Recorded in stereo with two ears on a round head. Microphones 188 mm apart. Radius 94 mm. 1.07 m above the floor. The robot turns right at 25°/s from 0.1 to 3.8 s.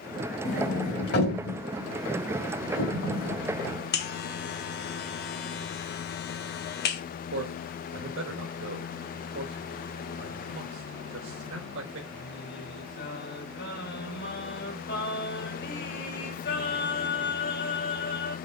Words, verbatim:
Or, and it better not go. Or, I must just snap my fingers.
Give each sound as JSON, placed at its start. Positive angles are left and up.
{"t": 0.5, "sound": "a sliding door", "side_deg": 35, "distance_m": 2.5}
{"t": 3.9, "sound": "a buzzer", "side_deg": 50, "distance_m": 1.0}
{"t": 7.3, "sound": "a man speaking", "side_deg": -65, "distance_m": 1.5}
{"t": 12.1, "sound": "singing", "side_deg": 55, "distance_m": 4.0}